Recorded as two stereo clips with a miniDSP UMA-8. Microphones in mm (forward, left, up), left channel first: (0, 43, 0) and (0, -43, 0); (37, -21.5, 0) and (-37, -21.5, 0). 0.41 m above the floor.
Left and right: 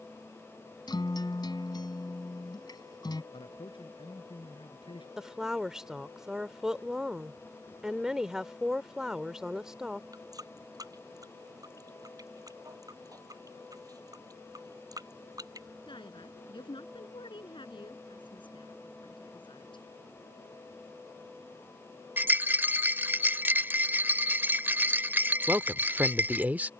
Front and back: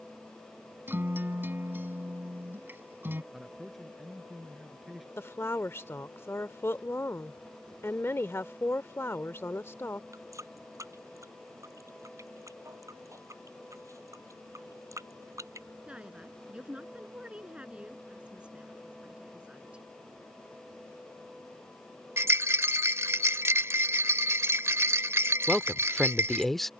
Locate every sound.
0.9 s a guitar: 120° left
3.3 s a man speaking: 95° left
5.2 s a woman speaking: 10° right
10.1 s a running tap: 135° right
15.9 s a woman speaking: 105° left
22.2 s a rattle: 145° right
25.5 s a woman speaking: 75° right